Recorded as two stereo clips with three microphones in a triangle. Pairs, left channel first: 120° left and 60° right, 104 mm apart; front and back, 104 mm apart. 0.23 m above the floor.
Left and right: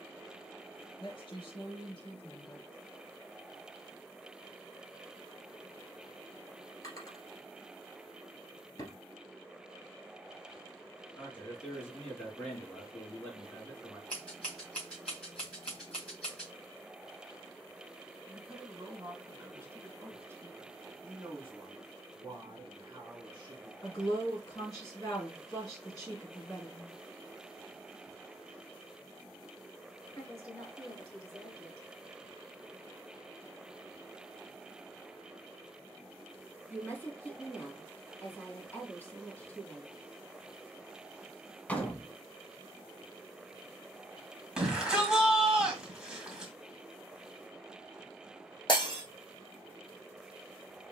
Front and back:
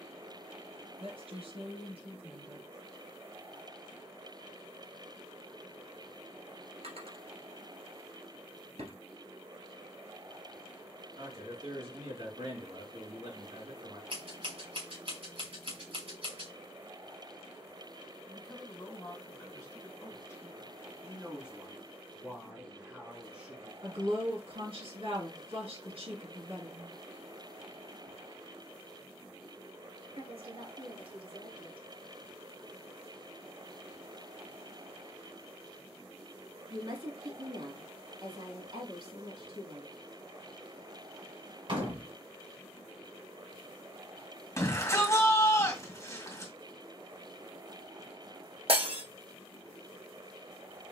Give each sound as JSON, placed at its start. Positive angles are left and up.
{"t": 1.0, "sound": "a woman speaking", "azimuth_deg": 160, "distance_m": 3.0}
{"t": 6.8, "sound": "a drawer", "azimuth_deg": 175, "distance_m": 1.4}
{"t": 11.2, "sound": "a man speaking", "azimuth_deg": -165, "distance_m": 3.0}
{"t": 14.1, "sound": "scissors", "azimuth_deg": -160, "distance_m": 3.5}
{"t": 18.2, "sound": "a woman speaking", "azimuth_deg": -25, "distance_m": 1.7}
{"t": 21.0, "sound": "a man speaking", "azimuth_deg": -110, "distance_m": 1.3}
{"t": 23.8, "sound": "a woman speaking", "azimuth_deg": 170, "distance_m": 3.5}
{"t": 30.1, "sound": "a woman speaking", "azimuth_deg": 175, "distance_m": 3.5}
{"t": 36.7, "sound": "a woman speaking", "azimuth_deg": -175, "distance_m": 2.5}
{"t": 41.7, "sound": "a door slam", "azimuth_deg": -170, "distance_m": 1.7}
{"t": 44.6, "sound": "a shout", "azimuth_deg": 15, "distance_m": 1.8}
{"t": 48.7, "sound": "breaking glass", "azimuth_deg": 160, "distance_m": 1.8}